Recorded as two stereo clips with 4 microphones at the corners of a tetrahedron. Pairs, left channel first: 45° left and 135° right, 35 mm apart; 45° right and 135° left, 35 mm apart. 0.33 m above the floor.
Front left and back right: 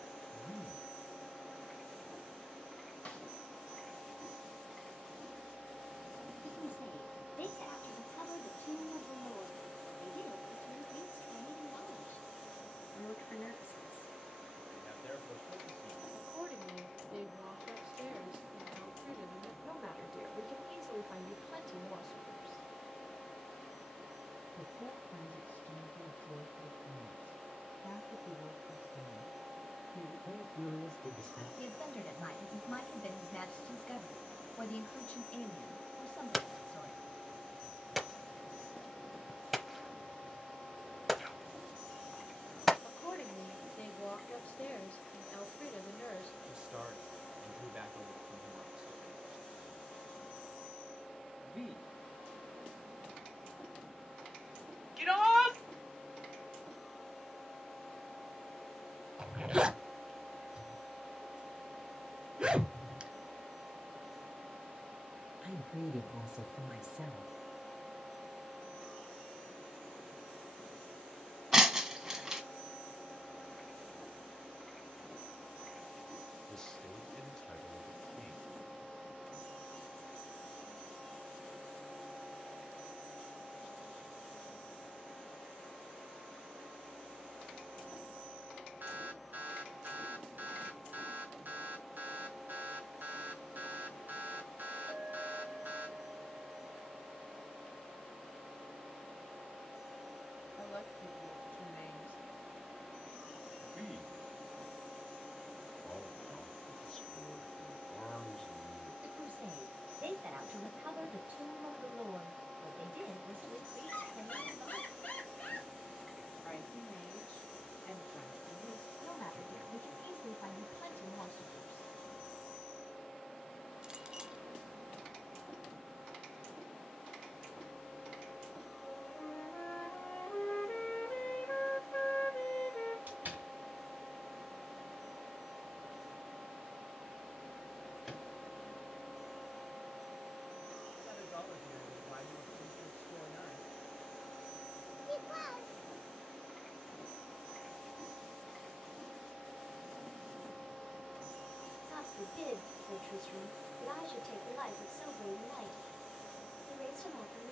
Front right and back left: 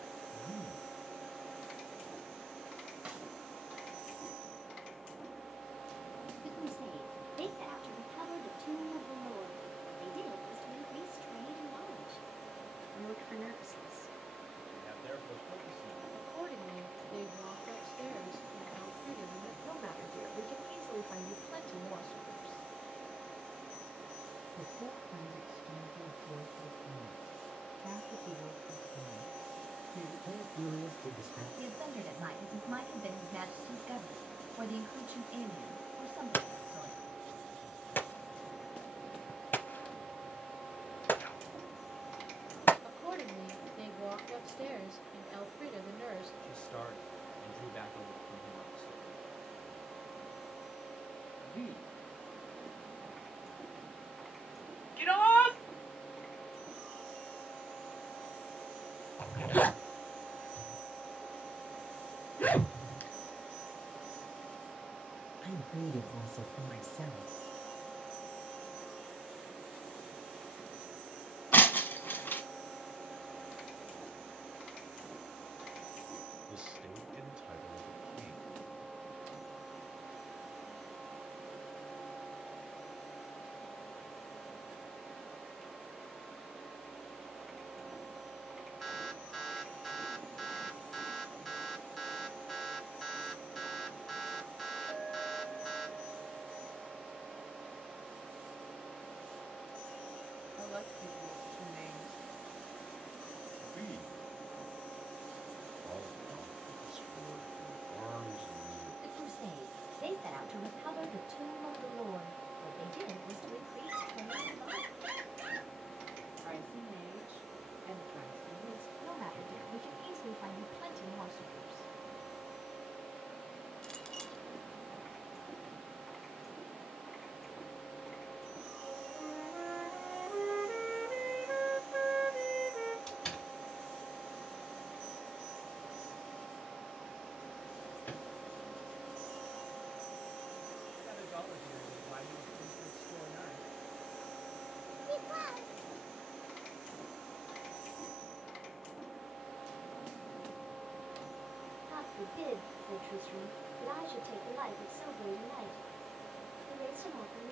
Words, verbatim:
Mm. You can say they captured a covered the tomb of the Lord. They did this to increase trade and knowledge. Note for notices. We have there for focusing. Accordingly, they walked upstairs and found treated in the. No matter, dear. We can easily find you plenty more sweepers. Before Isaac started joyful dance, after he worked his hands, his whole period did dispense. He had thundered at night as if might have been His Majesty's governor, or the encroaching alien, or something of that sort. Accordingly, they walked upstairs, and Elfrida the nurse. He started and drew back a look from him on the stairs. V. Get off! I waited also for myself. The state and title of a king. I like people with two names. B. All the alphabets were in arms in need of. The Crusades. They set out to recover the tomb of the Lord. What they did was to increase trade and knowledge. Rising age and rising wisdom. No matter, dear. We can easily find you plenty more suitors. Got a dollar here that'll buy you a pretty good store knife. Keep low. God forbid, said Tristram, that I should take the life of so brave a knight. He raised him up and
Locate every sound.
0.3 s a man speaking: 45° right, 2.5 m
3.0 s a snare drum: 80° left, 1.6 m
6.4 s a woman speaking: 65° left, 2 m
12.9 s a woman speaking: 55° left, 2.5 m
14.7 s a man speaking: 80° left, 1.4 m
16.1 s a woman speaking: 135° right, 1.2 m
19.6 s a woman speaking: 45° right, 1.3 m
24.6 s a woman speaking: 60° left, 3 m
30.2 s a man speaking: 90° left, 1.0 m
31.6 s a woman speaking: 100° left, 1.7 m
36.3 s hammering: 45° right, 0.7 m
42.8 s a woman speaking: 70° left, 1.3 m
46.4 s a man speaking: 85° right, 1.1 m
51.4 s a man speaking: 55° right, 1.5 m
55.0 s a shout: 50° right, 2.5 m
59.2 s a zipper: 75° right, 0.6 m
65.4 s a woman speaking: 105° right, 0.8 m
71.5 s breaking glass: 60° right, 1.0 m
76.5 s a man speaking: 105° left, 0.9 m
88.8 s an alarm: 135° right, 1.6 m
94.9 s a clink: 115° right, 1.7 m
100.6 s a woman speaking: 60° left, 2.5 m
103.6 s a man speaking: 50° right, 1.9 m
105.8 s a man speaking: 95° left, 1.0 m
109.0 s a woman speaking: 160° right, 1.6 m
113.8 s a squeak: 85° left, 1.5 m
116.4 s a woman speaking: 105° left, 2 m
119.0 s a woman speaking: 60° left, 2.5 m
123.8 s a clink: 95° right, 0.5 m
128.8 s a flute: 55° left, 0.9 m
133.1 s a door slam: 120° right, 2.0 m
138.1 s a microwave: 45° right, 1.8 m
141.0 s a man speaking: 40° left, 2.0 m
145.1 s a child speaking: 135° left, 0.5 m
151.9 s a woman speaking: 120° left, 2.5 m